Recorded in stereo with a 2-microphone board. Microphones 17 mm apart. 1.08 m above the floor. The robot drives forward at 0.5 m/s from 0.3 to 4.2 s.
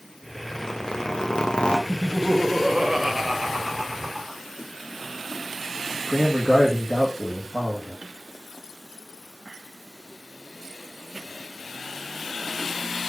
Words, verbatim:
Graham regarded him doubtfully and followed him.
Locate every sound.
0.5 s a zipper: 40° left (ahead or behind), 1.6 m; by 1.8 s 55° left (ahead or behind), 1.3 m
1.9 s laughter: 45° right (ahead or behind), 1.7 m; by 4.4 s 25° right (ahead or behind), 2.5 m
6.1 s a man speaking: 35° left (ahead or behind), 1.4 m